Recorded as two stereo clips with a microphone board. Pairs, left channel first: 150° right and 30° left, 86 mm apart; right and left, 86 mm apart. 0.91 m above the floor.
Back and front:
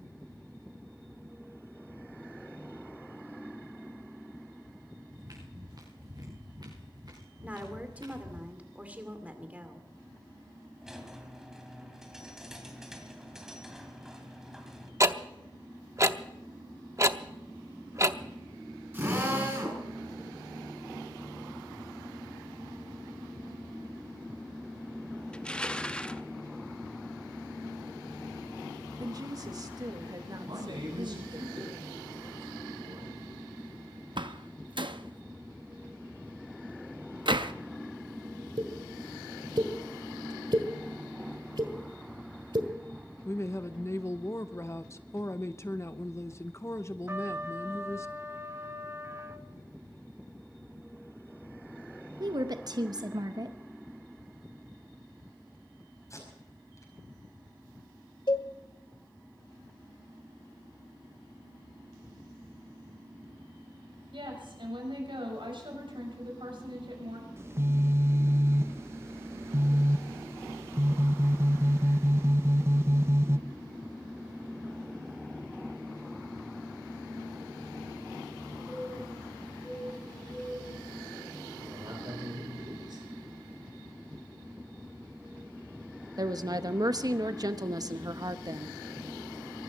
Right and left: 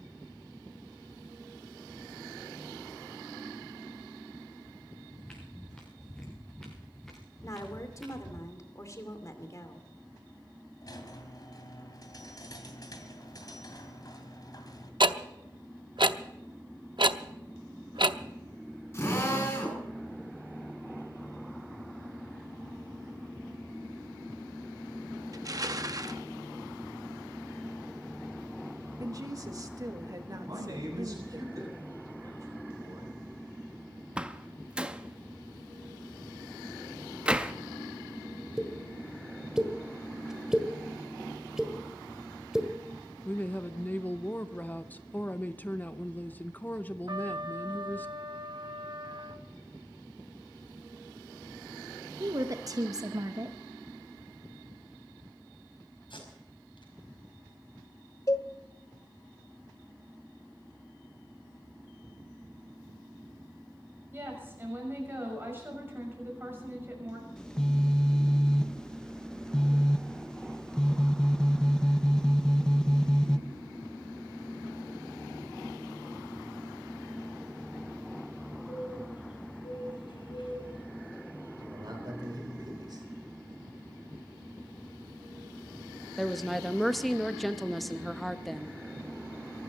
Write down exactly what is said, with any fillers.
Not a word to Mother Mind, or she won't let me go. When Jesus still had not My said name is Peter. We may have a naval war, perhaps, or I may turn out one of those incorrigible madmen who risk... We were but two, said Margaret. Yes, and when they go, I shall return to the parsonage at morning. There was neither mercy nor gentleness in her heart then.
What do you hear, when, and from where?
5.1 s footsteps: 15° right, 7.5 m; by 8.4 s straight ahead, 7 m
7.4 s a woman speaking: 40° right, 2.5 m
10.8 s a squeak: 55° right, 2.5 m
15.0 s ticking: 80° left, 0.7 m
18.9 s a drill: 35° right, 7 m
25.3 s crushing: 135° left, 0.7 m
29.0 s a woman speaking: 55° left, 1.6 m
30.4 s a man speaking: 45° left, 7.5 m
34.2 s a door slam: 10° left, 0.7 m
38.6 s a pop: 5° left, 1.7 m
43.2 s a woman speaking: 140° right, 0.7 m
47.1 s a trumpet: 85° left, 1.0 m
52.2 s a woman speaking: 55° left, 0.7 m
56.1 s tape being pulled: 100° right, 5 m
58.3 s a cowbell: 135° right, 1.4 m
64.1 s a woman speaking: 25° left, 6 m
67.4 s a phone buzzing: 15° right, 0.5 m
78.7 s a bird: 80° right, 4 m
81.6 s a man speaking: 60° left, 4.5 m
86.2 s a woman speaking: straight ahead, 0.9 m